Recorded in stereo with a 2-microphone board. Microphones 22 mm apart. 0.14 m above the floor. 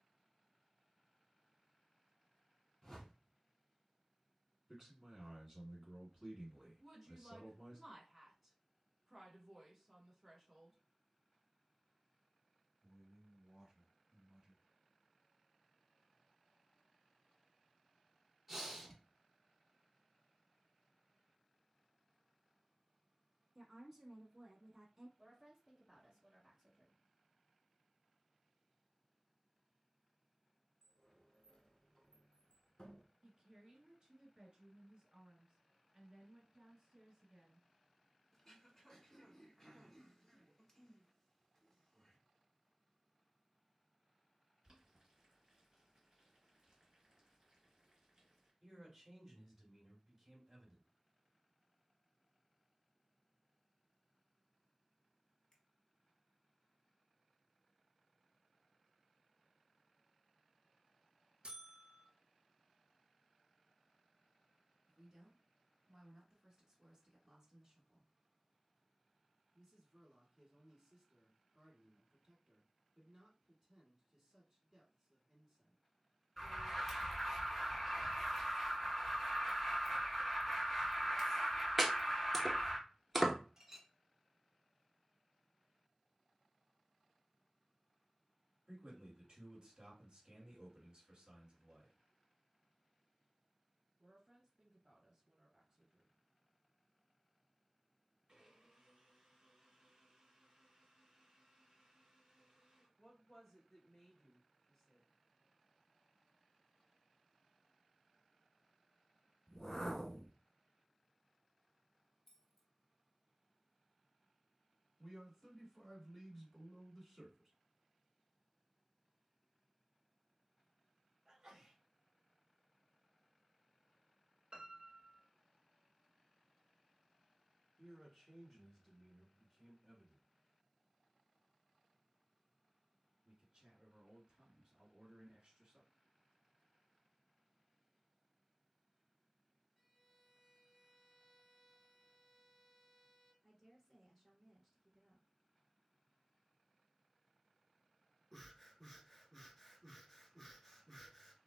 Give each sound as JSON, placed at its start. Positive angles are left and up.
{"t": 2.8, "sound": "a whoosh", "side_deg": 25, "distance_m": 1.3}
{"t": 4.7, "sound": "a man speaking", "side_deg": -20, "distance_m": 1.3}
{"t": 6.8, "sound": "a woman speaking", "side_deg": -5, "distance_m": 1.3}
{"t": 12.8, "sound": "a man speaking", "side_deg": -20, "distance_m": 2.0}
{"t": 18.5, "sound": "breathing", "side_deg": -5, "distance_m": 1.0}
{"t": 23.6, "sound": "a woman speaking", "side_deg": -20, "distance_m": 1.0}
{"t": 25.2, "sound": "a woman speaking", "side_deg": -10, "distance_m": 1.8}
{"t": 30.8, "sound": "a sliding door", "side_deg": 35, "distance_m": 0.9}
{"t": 33.2, "sound": "a woman speaking", "side_deg": -35, "distance_m": 2.0}
{"t": 38.3, "sound": "throat clearing", "side_deg": 15, "distance_m": 0.9}
{"t": 44.6, "sound": "boiling", "side_deg": -30, "distance_m": 1.7}
{"t": 48.6, "sound": "a man speaking", "side_deg": -20, "distance_m": 1.8}
{"t": 55.5, "sound": "a finger snap", "side_deg": 25, "distance_m": 1.0}
{"t": 61.4, "sound": "a buzzer", "side_deg": -40, "distance_m": 0.8}
{"t": 64.9, "sound": "a woman speaking", "side_deg": -25, "distance_m": 1.3}
{"t": 69.5, "sound": "a man speaking", "side_deg": -25, "distance_m": 1.6}
{"t": 76.4, "sound": "an alarm", "side_deg": 10, "distance_m": 1.0}
{"t": 81.8, "sound": "chopping", "side_deg": -5, "distance_m": 0.8}
{"t": 83.6, "sound": "a clink", "side_deg": -20, "distance_m": 0.7}
{"t": 88.7, "sound": "a man speaking", "side_deg": -40, "distance_m": 1.5}
{"t": 94.0, "sound": "a woman speaking", "side_deg": -30, "distance_m": 1.7}
{"t": 98.3, "sound": "a blender", "side_deg": -30, "distance_m": 1.8}
{"t": 103.0, "sound": "a woman speaking", "side_deg": 10, "distance_m": 1.1}
{"t": 109.5, "sound": "a whoosh", "side_deg": 25, "distance_m": 0.7}
{"t": 112.3, "sound": "keys jangling", "side_deg": 10, "distance_m": 0.8}
{"t": 115.0, "sound": "a man speaking", "side_deg": -10, "distance_m": 1.3}
{"t": 121.2, "sound": "a sneeze", "side_deg": -35, "distance_m": 2.0}
{"t": 124.5, "sound": "a piano", "side_deg": -50, "distance_m": 1.1}
{"t": 127.8, "sound": "a man speaking", "side_deg": 5, "distance_m": 1.1}
{"t": 133.2, "sound": "a man speaking", "side_deg": -40, "distance_m": 1.6}
{"t": 139.8, "sound": "a violin", "side_deg": 15, "distance_m": 1.2}
{"t": 143.4, "sound": "a woman speaking", "side_deg": -5, "distance_m": 1.3}
{"t": 148.3, "sound": "breathing", "side_deg": 10, "distance_m": 0.7}